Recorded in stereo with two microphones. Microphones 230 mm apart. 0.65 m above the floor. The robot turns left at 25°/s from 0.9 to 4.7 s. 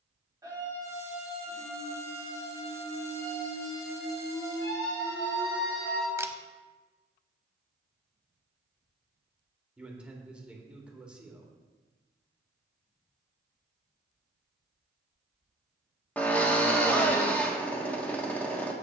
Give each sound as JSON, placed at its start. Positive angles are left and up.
{"t": 0.4, "sound": "a scream", "azimuth_deg": -165, "distance_m": 4.5}
{"t": 6.2, "sound": "a camera shutter", "side_deg": -10, "distance_m": 0.6}
{"t": 9.8, "sound": "a man speaking", "side_deg": -5, "distance_m": 1.8}
{"t": 16.2, "sound": "a drill", "side_deg": 5, "distance_m": 1.2}